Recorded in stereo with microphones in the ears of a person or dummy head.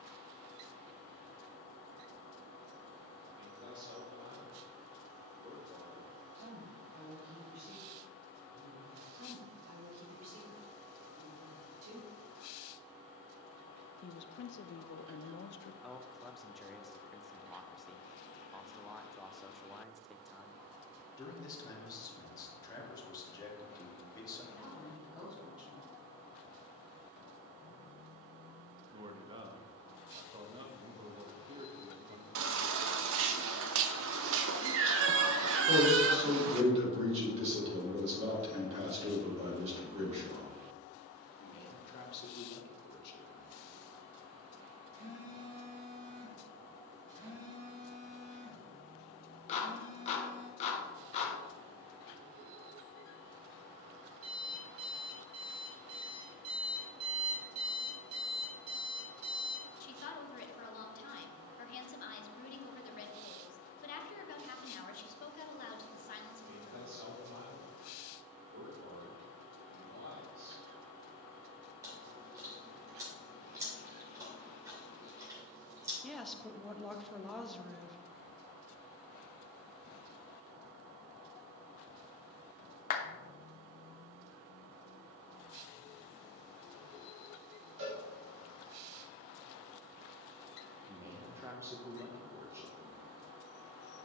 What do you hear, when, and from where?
3.3 s a man speaking: 25° right (ahead or behind), 3.5 m
6.3 s a woman speaking: 50° right (ahead or behind), 3 m
9.1 s a woman speaking: 75° right (ahead or behind), 3 m
14.0 s a woman speaking: 55° left (ahead or behind), 0.6 m
15.8 s a man speaking: centre (ahead or behind), 0.6 m
21.2 s a man speaking: 20° left (ahead or behind), 2.5 m
24.5 s a woman speaking: 10° right (ahead or behind), 3.5 m
28.9 s a man speaking: 25° right (ahead or behind), 1.0 m
32.4 s a baby crying: 70° right (ahead or behind), 0.7 m
35.7 s a man speaking: 35° right (ahead or behind), 4 m
41.4 s a man speaking: 60° left (ahead or behind), 2 m
44.9 s a phone buzzing: 40° right (ahead or behind), 4 m
49.5 s a clap: 40° left (ahead or behind), 1.6 m
54.2 s an alarm clock: 45° right (ahead or behind), 3.5 m
59.8 s a woman speaking: 45° left (ahead or behind), 1.3 m
66.5 s a man speaking: 75° right (ahead or behind), 4 m
71.8 s chewing: 15° right (ahead or behind), 3 m
76.0 s a woman speaking: 5° left (ahead or behind), 0.8 m
82.9 s a clap: 45° left (ahead or behind), 0.9 m
87.8 s a cowbell: 65° right (ahead or behind), 4 m
90.9 s a man speaking: 15° right (ahead or behind), 1.1 m